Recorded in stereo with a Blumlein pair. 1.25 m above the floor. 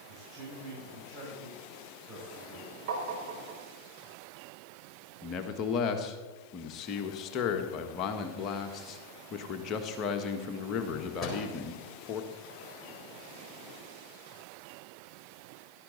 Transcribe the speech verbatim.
Nevertheless, when the sea was stirred by violent blasts, which were just rising from the rivers about evening,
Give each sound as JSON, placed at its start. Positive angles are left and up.
{"t": 0.1, "sound": "a man speaking", "azimuth_deg": -20, "distance_m": 6.0}
{"t": 2.9, "sound": "tapping", "azimuth_deg": -45, "distance_m": 4.0}
{"t": 5.2, "sound": "a man speaking", "azimuth_deg": 30, "distance_m": 1.6}
{"t": 11.2, "sound": "a door slam", "azimuth_deg": 15, "distance_m": 4.5}